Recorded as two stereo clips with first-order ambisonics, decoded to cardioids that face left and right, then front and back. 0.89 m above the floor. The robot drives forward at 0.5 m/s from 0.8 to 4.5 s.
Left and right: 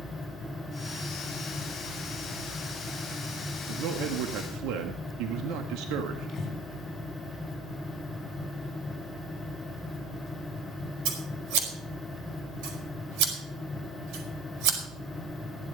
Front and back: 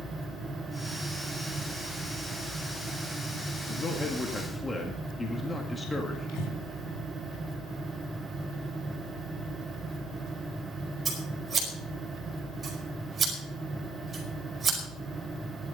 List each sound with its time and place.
3.7 s a man speaking: 65° right, 1.7 m; by 6.3 s 80° right, 1.6 m
6.3 s breathing: 25° left, 4 m
11.1 s scissors: 105° right, 5 m